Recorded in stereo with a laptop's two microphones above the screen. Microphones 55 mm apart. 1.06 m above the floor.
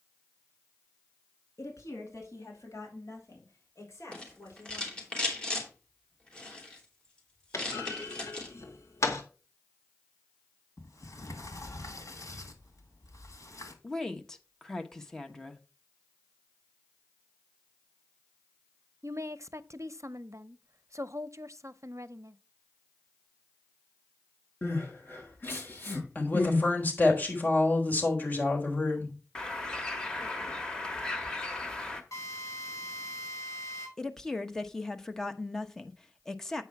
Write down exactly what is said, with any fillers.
It appeared that he had forgotten nothing except what he wanted. "Wait," cried Cassandra. "You may expect to be summoned then, so hold yourself in readiness." And with a firm step, she followed the soldiers out of the room. It appeared that he had forgotten nothing except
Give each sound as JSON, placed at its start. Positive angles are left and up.
{"t": 1.6, "sound": "a woman speaking", "side_deg": 70, "distance_m": 2.0}
{"t": 4.1, "sound": "a rattle", "side_deg": 20, "distance_m": 3.5}
{"t": 7.5, "sound": "a clunk", "side_deg": 65, "distance_m": 2.0}
{"t": 10.8, "sound": "a sliding door", "side_deg": 80, "distance_m": 1.5}
{"t": 13.8, "sound": "a woman speaking", "side_deg": 10, "distance_m": 1.1}
{"t": 19.0, "sound": "a woman speaking", "side_deg": -65, "distance_m": 0.6}
{"t": 24.6, "sound": "crying", "side_deg": 40, "distance_m": 5.5}
{"t": 26.1, "sound": "a woman speaking", "side_deg": 35, "distance_m": 3.5}
{"t": 29.4, "sound": "a bird", "side_deg": 15, "distance_m": 1.5}
{"t": 32.1, "sound": "a drill", "side_deg": 70, "distance_m": 5.0}
{"t": 34.0, "sound": "a woman speaking", "side_deg": 10, "distance_m": 0.9}